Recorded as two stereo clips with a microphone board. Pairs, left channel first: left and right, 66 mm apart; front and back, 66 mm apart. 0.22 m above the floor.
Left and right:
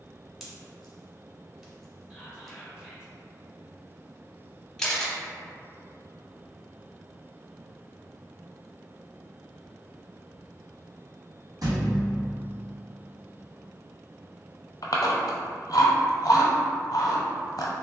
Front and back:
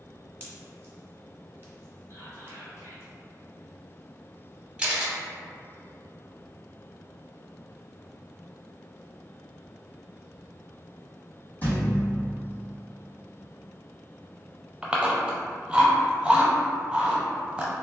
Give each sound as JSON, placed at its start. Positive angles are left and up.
{"t": 0.4, "sound": "a pop", "azimuth_deg": -170, "distance_m": 0.9}
{"t": 2.1, "sound": "whispering", "azimuth_deg": -15, "distance_m": 1.3}
{"t": 4.8, "sound": "a camera shutter", "azimuth_deg": 150, "distance_m": 0.7}
{"t": 11.6, "sound": "a thud", "azimuth_deg": -70, "distance_m": 1.8}
{"t": 14.8, "sound": "chewing", "azimuth_deg": 105, "distance_m": 0.8}